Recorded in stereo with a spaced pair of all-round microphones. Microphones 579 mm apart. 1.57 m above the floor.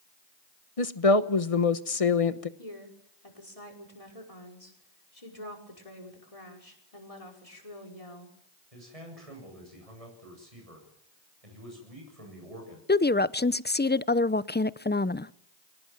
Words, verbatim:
This belt was the most salient thing. Here, at the sight which met her eyes, she dropped the tray with a crash and let off a shrill yell. His hand trembled as he hung up the receiver, and he was weak from the organ. To the eruption succeeded other volcanic phenomena.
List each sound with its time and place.
0.8 s a woman speaking: 70° left (ahead or behind), 1.2 m
2.6 s a woman speaking: 75° left (ahead or behind), 5.5 m
8.7 s a man speaking: 80° right, 8 m
12.9 s a woman speaking: 20° left (ahead or behind), 0.6 m